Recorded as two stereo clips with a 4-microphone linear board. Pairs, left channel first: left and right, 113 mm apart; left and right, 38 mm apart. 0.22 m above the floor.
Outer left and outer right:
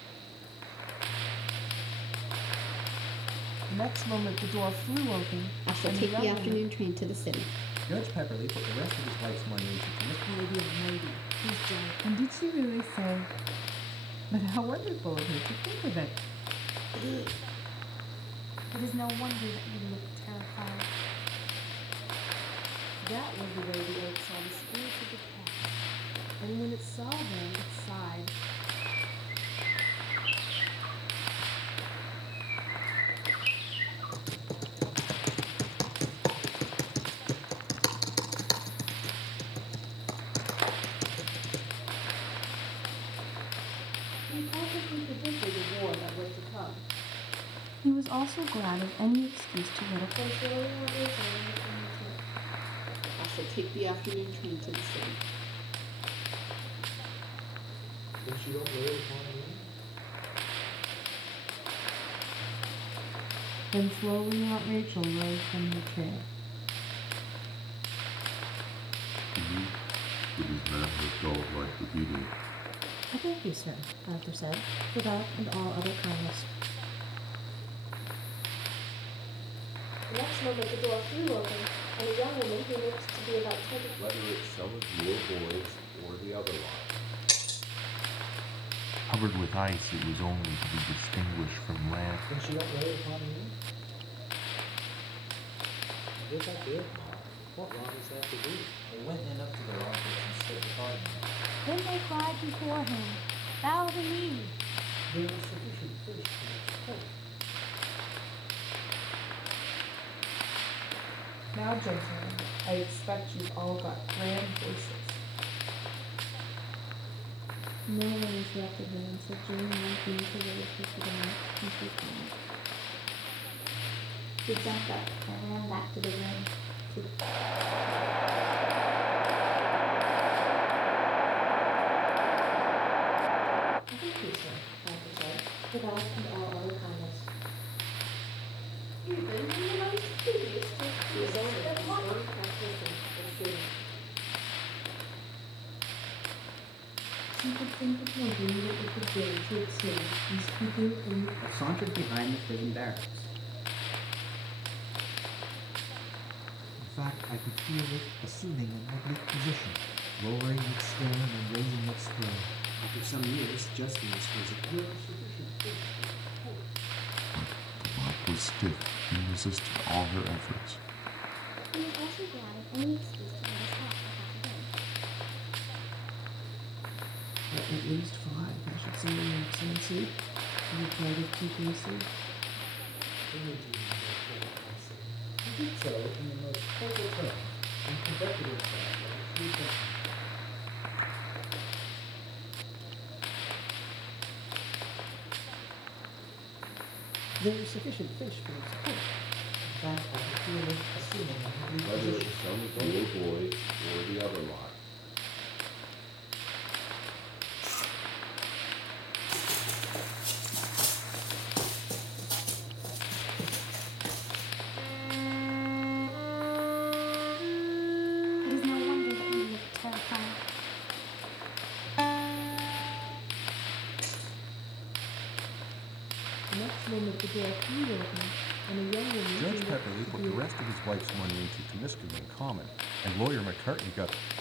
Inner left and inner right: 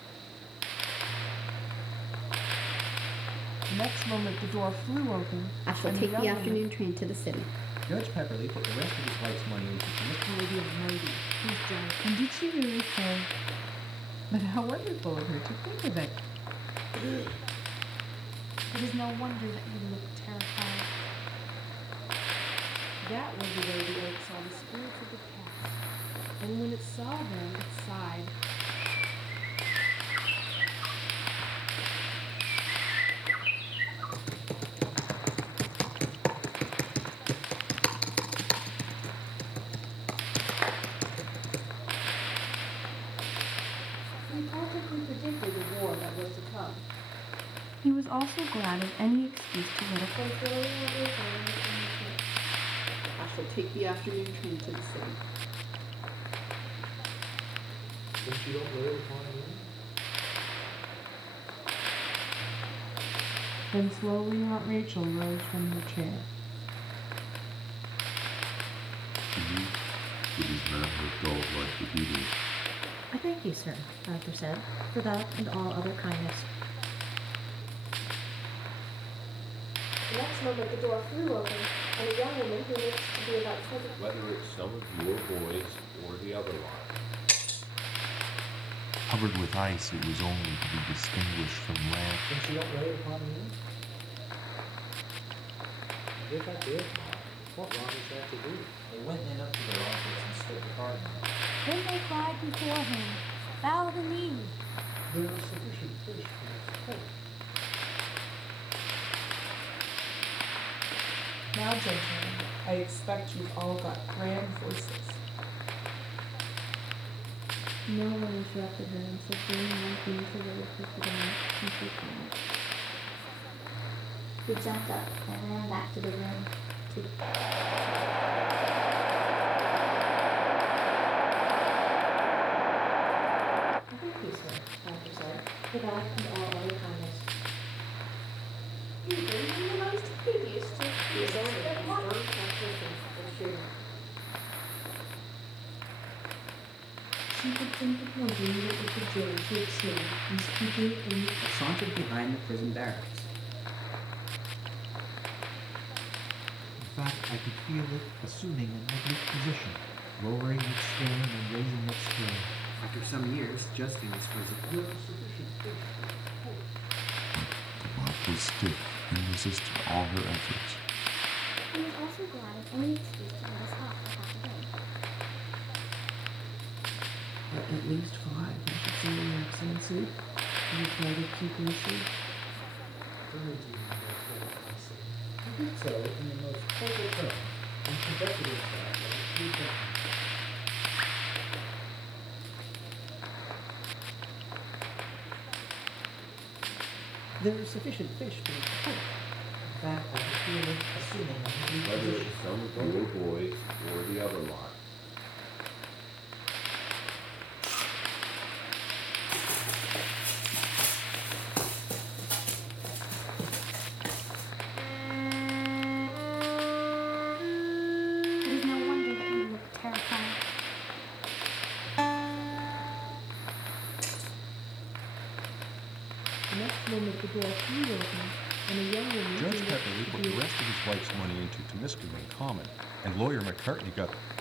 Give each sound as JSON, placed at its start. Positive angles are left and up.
{"t": 3.7, "sound": "a woman speaking", "side_deg": -30, "distance_m": 1.4}
{"t": 5.7, "sound": "a woman speaking", "side_deg": -75, "distance_m": 3.5}
{"t": 7.9, "sound": "a man speaking", "side_deg": -25, "distance_m": 1.7}
{"t": 10.3, "sound": "a woman speaking", "side_deg": 45, "distance_m": 3.5}
{"t": 12.0, "sound": "a woman speaking", "side_deg": -25, "distance_m": 1.2}
{"t": 16.9, "sound": "a cough", "side_deg": -75, "distance_m": 6.5}
{"t": 18.7, "sound": "a woman speaking", "side_deg": 20, "distance_m": 2.0}
{"t": 23.0, "sound": "a woman speaking", "side_deg": 25, "distance_m": 3.5}
{"t": 28.8, "sound": "a bird", "side_deg": -85, "distance_m": 8.0}
{"t": 34.1, "sound": "typing on a keyboard", "side_deg": 35, "distance_m": 1.7}
{"t": 40.6, "sound": "a clap", "side_deg": -50, "distance_m": 2.5}
{"t": 44.3, "sound": "a woman speaking", "side_deg": 10, "distance_m": 8.5}
{"t": 47.8, "sound": "a woman speaking", "side_deg": -45, "distance_m": 1.4}
{"t": 50.2, "sound": "a woman speaking", "side_deg": 40, "distance_m": 8.5}
{"t": 53.2, "sound": "a woman speaking", "side_deg": -70, "distance_m": 6.5}
{"t": 58.2, "sound": "a man speaking", "side_deg": 50, "distance_m": 6.0}
{"t": 63.7, "sound": "a woman speaking", "side_deg": -20, "distance_m": 1.5}
{"t": 69.4, "sound": "a man speaking", "side_deg": -10, "distance_m": 3.0}
{"t": 73.1, "sound": "a woman speaking", "side_deg": -45, "distance_m": 3.0}
{"t": 80.1, "sound": "a woman speaking", "side_deg": 25, "distance_m": 8.5}
{"t": 84.0, "sound": "a man speaking", "side_deg": -30, "distance_m": 5.5}
{"t": 87.3, "sound": "breaking glass", "side_deg": 35, "distance_m": 4.0}
{"t": 89.1, "sound": "a man speaking", "side_deg": -15, "distance_m": 1.3}
{"t": 92.3, "sound": "a man speaking", "side_deg": -80, "distance_m": 6.0}
{"t": 96.2, "sound": "a man speaking", "side_deg": 65, "distance_m": 3.5}
{"t": 98.9, "sound": "a man speaking", "side_deg": -5, "distance_m": 8.5}
{"t": 101.7, "sound": "a woman speaking", "side_deg": -5, "distance_m": 1.4}
{"t": 105.1, "sound": "a man speaking", "side_deg": -25, "distance_m": 8.0}
{"t": 111.5, "sound": "a woman speaking", "side_deg": -15, "distance_m": 8.0}
{"t": 117.9, "sound": "a woman speaking", "side_deg": -50, "distance_m": 2.5}
{"t": 124.5, "sound": "a woman speaking", "side_deg": 10, "distance_m": 8.5}
{"t": 127.2, "sound": "a whoosh", "side_deg": 5, "distance_m": 0.6}
{"t": 133.9, "sound": "a woman speaking", "side_deg": 15, "distance_m": 7.5}
{"t": 139.1, "sound": "a woman speaking", "side_deg": 10, "distance_m": 9.5}
{"t": 141.1, "sound": "a woman speaking", "side_deg": 50, "distance_m": 6.5}
{"t": 147.3, "sound": "a woman speaking", "side_deg": 15, "distance_m": 10.0}
{"t": 151.4, "sound": "a man speaking", "side_deg": -15, "distance_m": 4.0}
{"t": 156.8, "sound": "a man speaking", "side_deg": -30, "distance_m": 1.7}
{"t": 162.8, "sound": "a man speaking", "side_deg": 55, "distance_m": 3.0}
{"t": 164.7, "sound": "a man speaking", "side_deg": 25, "distance_m": 8.0}
{"t": 167.3, "sound": "a man speaking", "side_deg": 0, "distance_m": 1.4}
{"t": 171.7, "sound": "a woman speaking", "side_deg": -65, "distance_m": 5.5}
{"t": 177.5, "sound": "a woman speaking", "side_deg": -45, "distance_m": 2.5}
{"t": 183.3, "sound": "a man speaking", "side_deg": 20, "distance_m": 8.5}
{"t": 185.4, "sound": "a man speaking", "side_deg": 20, "distance_m": 7.0}
{"t": 191.0, "sound": "dripping", "side_deg": -65, "distance_m": 3.5}
{"t": 197.4, "sound": "a man speaking", "side_deg": -35, "distance_m": 4.0}
{"t": 199.7, "sound": "a man speaking", "side_deg": 30, "distance_m": 9.0}
{"t": 201.8, "sound": "a man speaking", "side_deg": -30, "distance_m": 4.5}
{"t": 207.6, "sound": "chewing", "side_deg": 25, "distance_m": 6.5}
{"t": 209.3, "sound": "running footsteps", "side_deg": 50, "distance_m": 6.5}
{"t": 214.8, "sound": "a violin", "side_deg": -30, "distance_m": 5.0}
{"t": 218.4, "sound": "a woman speaking", "side_deg": 40, "distance_m": 2.0}
{"t": 222.0, "sound": "a guitar", "side_deg": 10, "distance_m": 1.6}
{"t": 224.0, "sound": "breaking glass", "side_deg": 10, "distance_m": 7.5}
{"t": 226.5, "sound": "a woman speaking", "side_deg": 50, "distance_m": 3.5}
{"t": 229.4, "sound": "a man speaking", "side_deg": -20, "distance_m": 1.0}